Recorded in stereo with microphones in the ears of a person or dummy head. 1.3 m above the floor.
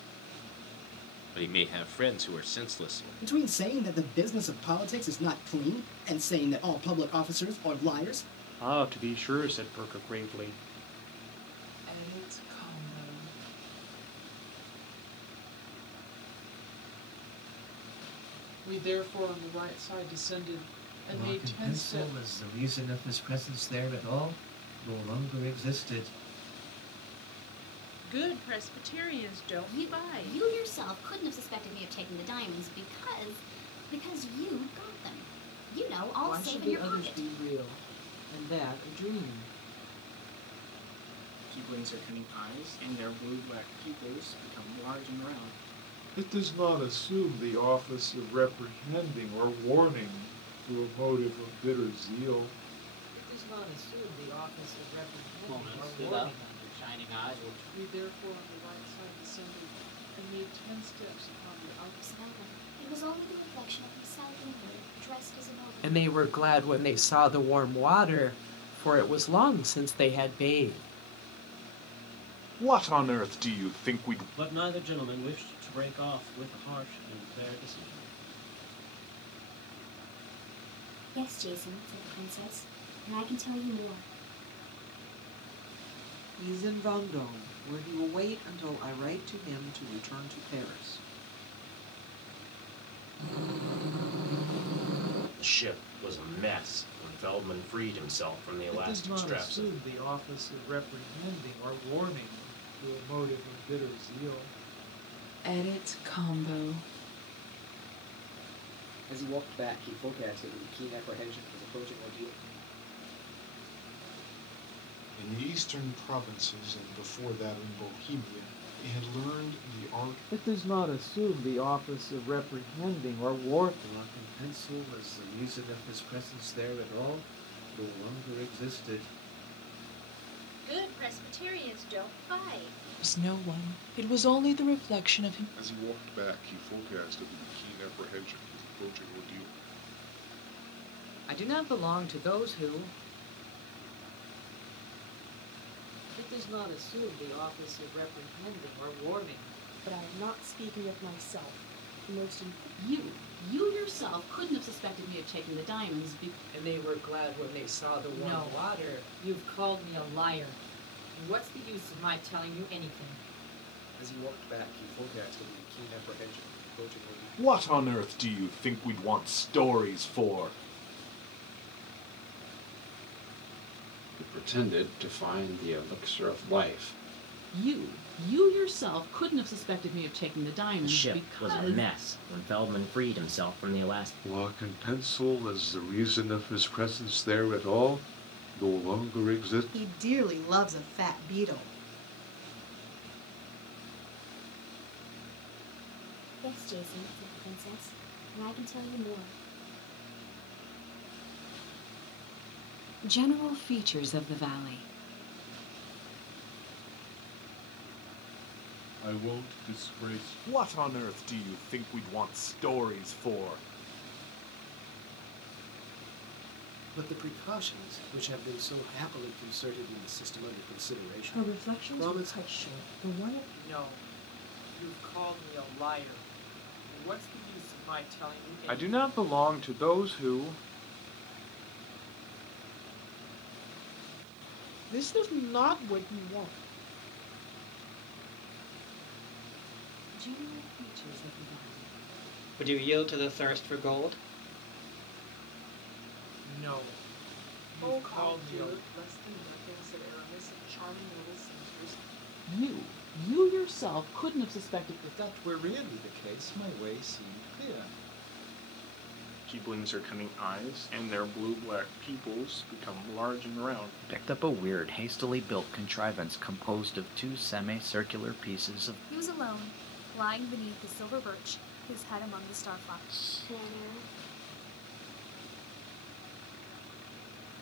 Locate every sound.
1.4 s a man speaking: 50° left (ahead or behind), 0.5 m
3.2 s a man speaking: 55° left (ahead or behind), 1.0 m
8.6 s a man speaking: 20° right (ahead or behind), 0.9 m
11.9 s a woman speaking: 80° right, 1.7 m
18.6 s a woman speaking: 65° right (ahead or behind), 2.5 m
21.1 s a man speaking: 75° right (ahead or behind), 2.5 m
28.0 s a woman speaking: 55° left (ahead or behind), 0.6 m
29.7 s a woman speaking: 85° left, 1.4 m
36.2 s a woman speaking: 75° left (ahead or behind), 1.0 m
41.5 s a man speaking: 70° right (ahead or behind), 2.5 m
46.2 s a man speaking: 90° right, 1.6 m
53.1 s a man speaking: 90° right, 2.5 m
55.5 s a man speaking: 45° right (ahead or behind), 1.6 m
57.7 s a woman speaking: 70° right (ahead or behind), 1.9 m
62.0 s a woman speaking: 75° right (ahead or behind), 2.5 m
65.8 s a woman speaking: 75° left (ahead or behind), 0.8 m
72.6 s a man speaking: 15° right (ahead or behind), 0.7 m
74.3 s a man speaking: 80° right, 2.5 m
81.2 s a woman speaking: 80° right, 2.5 m
86.4 s a woman speaking: 65° right (ahead or behind), 2.0 m
93.2 s breathing: 80° right, 0.9 m
95.4 s a man speaking: 85° right, 2 m
98.7 s a man speaking: 75° right (ahead or behind), 1.0 m
105.4 s a woman speaking: 50° left (ahead or behind), 0.7 m
109.1 s a man speaking: 35° right (ahead or behind), 1.0 m
115.2 s a man speaking: 45° left (ahead or behind), 1.6 m
120.3 s a man speaking: 5° left (ahead or behind), 0.6 m
123.8 s a man speaking: 75° right (ahead or behind), 2 m
130.6 s a woman speaking: 80° right, 2.5 m
133.0 s a woman speaking: 60° left (ahead or behind), 0.6 m
135.6 s a man speaking: 50° right (ahead or behind), 0.7 m
141.3 s a man speaking: 70° left (ahead or behind), 0.6 m
146.2 s a man speaking: 75° right (ahead or behind), 2.0 m
149.8 s a woman speaking: 50° right (ahead or behind), 0.9 m
152.8 s a woman speaking: 65° right (ahead or behind), 1.0 m
156.5 s a woman speaking: 75° right (ahead or behind), 2 m
158.1 s a woman speaking: 50° right (ahead or behind), 2.5 m
164.0 s a man speaking: 75° left (ahead or behind), 1.4 m
167.4 s a man speaking: 35° left (ahead or behind), 0.9 m
174.2 s a man speaking: 70° right (ahead or behind), 1.4 m
177.5 s a woman speaking: 50° right (ahead or behind), 0.5 m
180.8 s a man speaking: 55° right (ahead or behind), 0.5 m
184.2 s a man speaking: 5° right (ahead or behind), 0.9 m
189.7 s a woman speaking: 70° right (ahead or behind), 1.0 m
196.4 s a woman speaking: 80° left, 1.3 m
203.0 s a woman speaking: 80° left, 0.5 m
209.0 s a man speaking: 50° left (ahead or behind), 1.4 m
210.5 s a man speaking: 30° left (ahead or behind), 0.6 m
216.9 s a man speaking: 75° right (ahead or behind), 0.9 m
221.3 s a woman speaking: 70° left (ahead or behind), 1.2 m
223.5 s a woman speaking: 70° left (ahead or behind), 1.5 m
228.7 s a man speaking: 5° right (ahead or behind), 0.8 m
234.9 s a woman speaking: 60° left (ahead or behind), 0.6 m
240.1 s a woman speaking: 80° right, 2.5 m
242.6 s a man speaking: 45° left (ahead or behind), 1.4 m
246.4 s a woman speaking: 75° right (ahead or behind), 0.9 m
247.8 s a woman speaking: 80° right, 2 m
252.5 s a woman speaking: 15° left (ahead or behind), 0.6 m
255.0 s a man speaking: 65° right (ahead or behind), 1.0 m
259.5 s a man speaking: 10° right (ahead or behind), 0.9 m
264.0 s a man speaking: 15° right (ahead or behind), 0.5 m
269.1 s a woman speaking: 70° left (ahead or behind), 0.7 m
273.1 s a woman speaking: 15° left (ahead or behind), 1.0 m